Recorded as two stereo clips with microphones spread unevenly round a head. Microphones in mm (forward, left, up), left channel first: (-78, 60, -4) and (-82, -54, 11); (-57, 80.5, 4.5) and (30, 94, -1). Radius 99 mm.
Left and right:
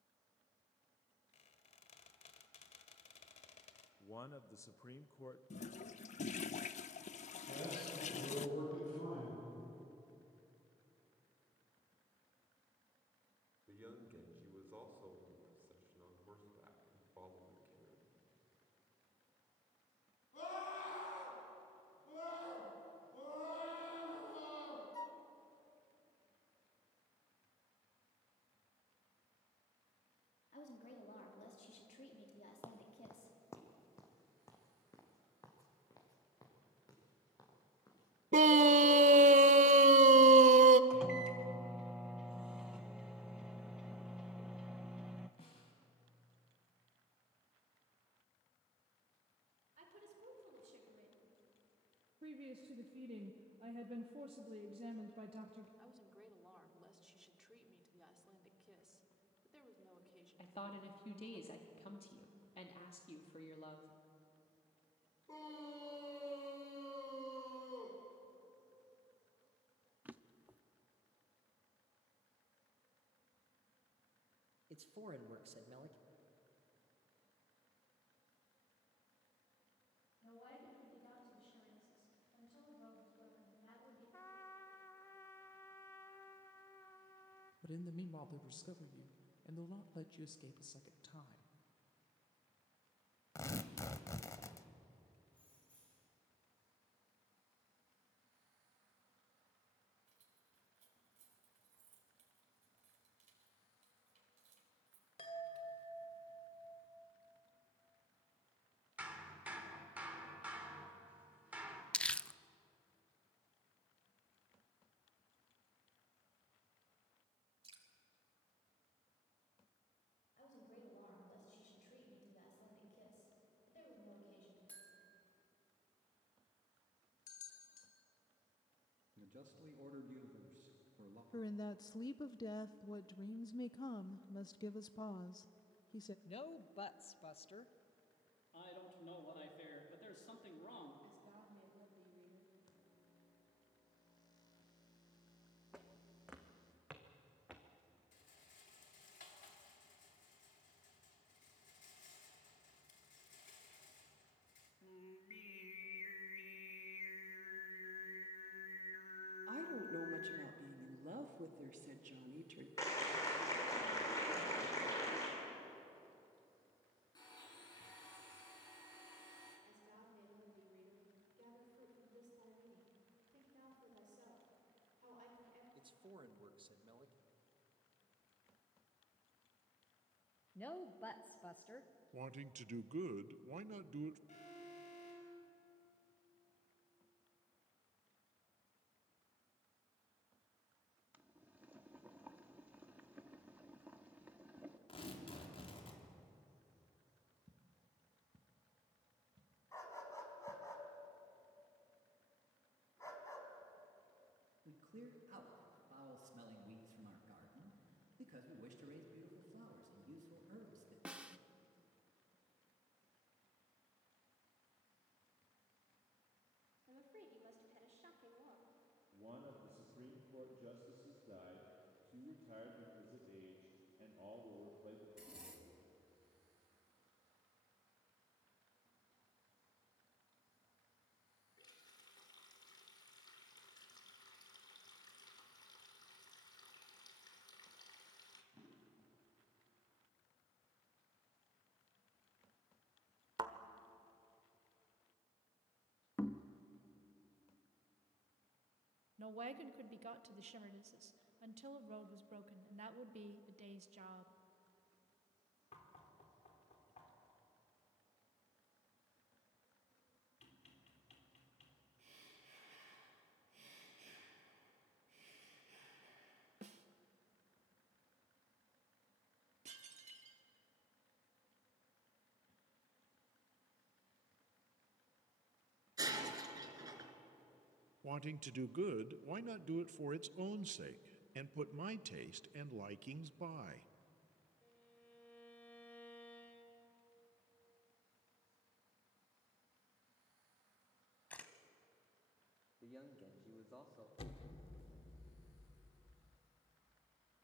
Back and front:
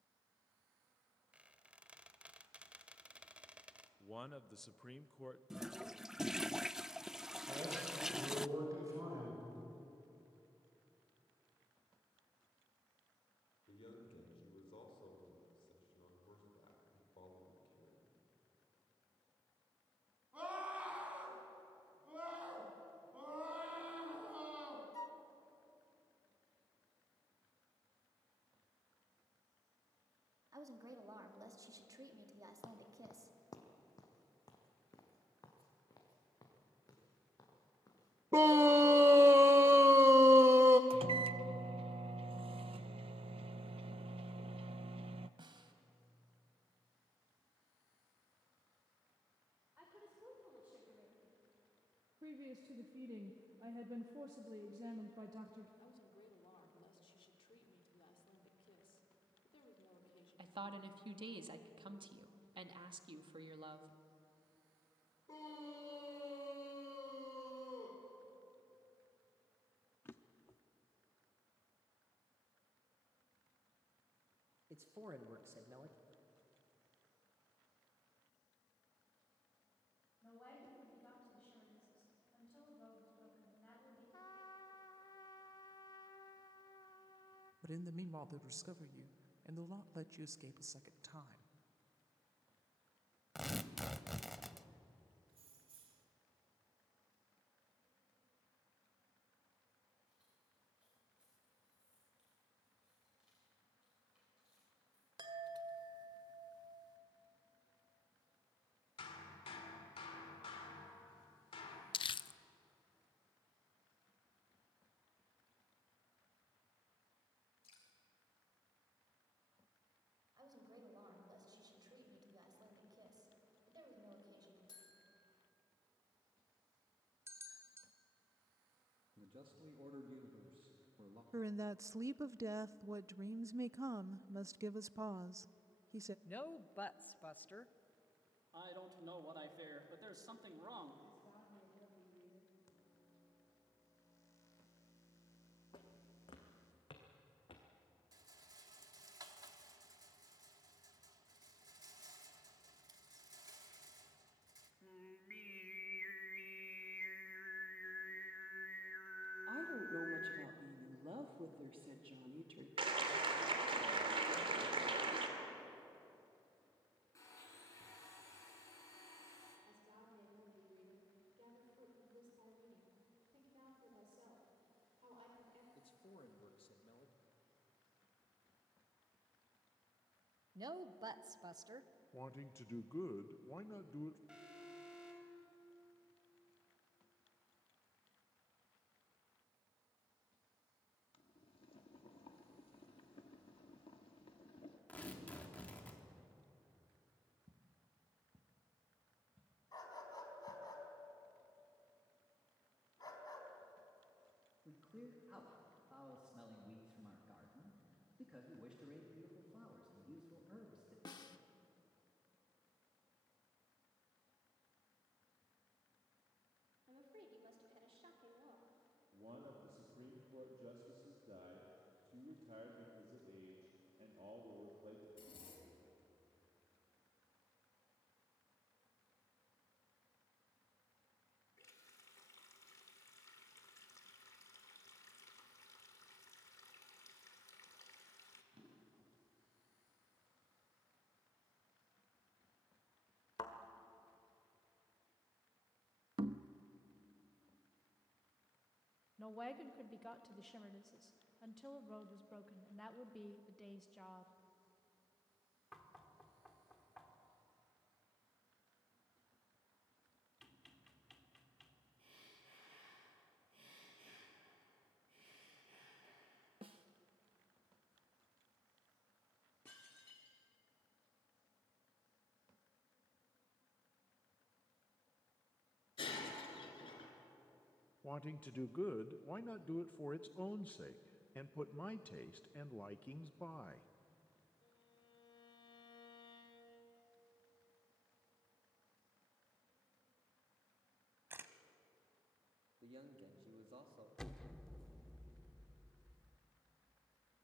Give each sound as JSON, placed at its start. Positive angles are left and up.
{"t": 1.3, "sound": "a squeak", "azimuth_deg": 85, "distance_m": 1.4}
{"t": 4.0, "sound": "a man speaking", "azimuth_deg": 100, "distance_m": 0.7}
{"t": 5.5, "sound": "a toilet flushing", "azimuth_deg": 95, "distance_m": 0.7}
{"t": 7.5, "sound": "a man speaking", "azimuth_deg": 60, "distance_m": 6.5}
{"t": 13.7, "sound": "a man speaking", "azimuth_deg": -165, "distance_m": 3.5}
{"t": 20.3, "sound": "a scream", "azimuth_deg": 85, "distance_m": 9.0}
{"t": 24.9, "sound": "a flute", "azimuth_deg": 145, "distance_m": 0.7}
{"t": 30.5, "sound": "a woman speaking", "azimuth_deg": 50, "distance_m": 3.0}
{"t": 32.6, "sound": "footsteps", "azimuth_deg": 160, "distance_m": 2.0}
{"t": 38.3, "sound": "a scream", "azimuth_deg": -60, "distance_m": 0.8}
{"t": 40.9, "sound": "a microwave", "azimuth_deg": -5, "distance_m": 0.5}
{"t": 45.4, "sound": "a snare drum", "azimuth_deg": 30, "distance_m": 2.5}
{"t": 49.8, "sound": "a woman speaking", "azimuth_deg": -75, "distance_m": 4.5}
{"t": 52.2, "sound": "a woman speaking", "azimuth_deg": -40, "distance_m": 1.1}
{"t": 55.8, "sound": "a woman speaking", "azimuth_deg": -175, "distance_m": 3.5}
{"t": 60.4, "sound": "a woman speaking", "azimuth_deg": 25, "distance_m": 1.6}
{"t": 65.3, "sound": "a scream", "azimuth_deg": 145, "distance_m": 4.5}
{"t": 70.0, "sound": "a drawer", "azimuth_deg": -145, "distance_m": 0.7}
{"t": 74.7, "sound": "a man speaking", "azimuth_deg": -55, "distance_m": 1.1}
{"t": 80.2, "sound": "a woman speaking", "azimuth_deg": 115, "distance_m": 9.0}
{"t": 84.1, "sound": "a trumpet", "azimuth_deg": 150, "distance_m": 1.2}
{"t": 87.6, "sound": "a woman speaking", "azimuth_deg": 45, "distance_m": 0.9}
{"t": 93.3, "sound": "tearing paper", "azimuth_deg": 110, "distance_m": 1.0}
{"t": 95.3, "sound": "keys jangling", "azimuth_deg": 5, "distance_m": 2.0}
{"t": 100.1, "sound": "keys jangling", "azimuth_deg": -75, "distance_m": 4.5}
{"t": 105.2, "sound": "a chime", "azimuth_deg": 35, "distance_m": 1.7}
{"t": 109.0, "sound": "hammering", "azimuth_deg": -165, "distance_m": 3.0}
{"t": 111.9, "sound": "crumpling", "azimuth_deg": 170, "distance_m": 0.6}
{"t": 117.6, "sound": "dripping", "azimuth_deg": -125, "distance_m": 3.5}
{"t": 120.4, "sound": "a woman speaking", "azimuth_deg": 45, "distance_m": 6.0}
{"t": 124.7, "sound": "a buzzer", "azimuth_deg": 165, "distance_m": 4.5}
{"t": 127.3, "sound": "a bell", "azimuth_deg": 70, "distance_m": 3.5}
{"t": 129.2, "sound": "a man speaking", "azimuth_deg": -45, "distance_m": 1.5}
{"t": 131.3, "sound": "a woman speaking", "azimuth_deg": 45, "distance_m": 0.5}
{"t": 136.2, "sound": "a woman speaking", "azimuth_deg": 120, "distance_m": 0.9}
{"t": 138.5, "sound": "a man speaking", "azimuth_deg": 45, "distance_m": 2.5}
{"t": 141.0, "sound": "a woman speaking", "azimuth_deg": -110, "distance_m": 3.0}
{"t": 142.7, "sound": "a microwave", "azimuth_deg": 140, "distance_m": 3.0}
{"t": 145.7, "sound": "footsteps", "azimuth_deg": -175, "distance_m": 3.0}
{"t": 148.1, "sound": "a rattle", "azimuth_deg": 50, "distance_m": 2.0}
{"t": 154.8, "sound": "singing", "azimuth_deg": 115, "distance_m": 1.5}
{"t": 159.5, "sound": "a woman speaking", "azimuth_deg": -55, "distance_m": 1.6}
{"t": 162.8, "sound": "a clap", "azimuth_deg": 15, "distance_m": 3.0}
{"t": 167.2, "sound": "a blender", "azimuth_deg": 140, "distance_m": 6.5}
{"t": 169.7, "sound": "a woman speaking", "azimuth_deg": -40, "distance_m": 4.5}
{"t": 175.8, "sound": "a man speaking", "azimuth_deg": -135, "distance_m": 1.7}
{"t": 180.6, "sound": "a woman speaking", "azimuth_deg": 15, "distance_m": 0.9}
{"t": 182.1, "sound": "a man speaking", "azimuth_deg": -95, "distance_m": 0.6}
{"t": 184.3, "sound": "an alarm", "azimuth_deg": 90, "distance_m": 6.5}
{"t": 191.1, "sound": "boiling", "azimuth_deg": -165, "distance_m": 1.5}
{"t": 194.9, "sound": "tearing paper", "azimuth_deg": 120, "distance_m": 3.5}
{"t": 197.5, "sound": "footsteps", "azimuth_deg": -30, "distance_m": 2.5}
{"t": 199.7, "sound": "a dog barking", "azimuth_deg": 150, "distance_m": 4.5}
{"t": 204.7, "sound": "a man speaking", "azimuth_deg": -75, "distance_m": 2.5}
{"t": 211.1, "sound": "a snare drum", "azimuth_deg": -165, "distance_m": 1.1}
{"t": 216.9, "sound": "a woman speaking", "azimuth_deg": -35, "distance_m": 2.5}
{"t": 219.1, "sound": "a man speaking", "azimuth_deg": -30, "distance_m": 2.0}
{"t": 225.1, "sound": "a zipper", "azimuth_deg": -175, "distance_m": 6.0}
{"t": 231.6, "sound": "a running tap", "azimuth_deg": 140, "distance_m": 3.0}
{"t": 238.5, "sound": "a drawer", "azimuth_deg": -15, "distance_m": 5.5}
{"t": 243.4, "sound": "a thud", "azimuth_deg": -130, "distance_m": 1.4}
{"t": 246.2, "sound": "knocking", "azimuth_deg": 5, "distance_m": 0.6}
{"t": 249.2, "sound": "a woman speaking", "azimuth_deg": -80, "distance_m": 1.0}
{"t": 255.7, "sound": "knocking", "azimuth_deg": 105, "distance_m": 3.0}
{"t": 262.0, "sound": "breathing", "azimuth_deg": -45, "distance_m": 6.0}
{"t": 266.6, "sound": "a snare drum", "azimuth_deg": -45, "distance_m": 0.9}
{"t": 269.6, "sound": "dishes clattering", "azimuth_deg": -95, "distance_m": 1.6}
{"t": 276.0, "sound": "breaking glass", "azimuth_deg": -140, "distance_m": 3.0}
{"t": 278.0, "sound": "a man speaking", "azimuth_deg": -90, "distance_m": 0.5}
{"t": 284.6, "sound": "a violin", "azimuth_deg": 165, "distance_m": 3.0}
{"t": 291.3, "sound": "a camera shutter", "azimuth_deg": 10, "distance_m": 1.0}
{"t": 292.8, "sound": "a man speaking", "azimuth_deg": 0, "distance_m": 2.0}
{"t": 294.2, "sound": "an explosion", "azimuth_deg": 110, "distance_m": 1.1}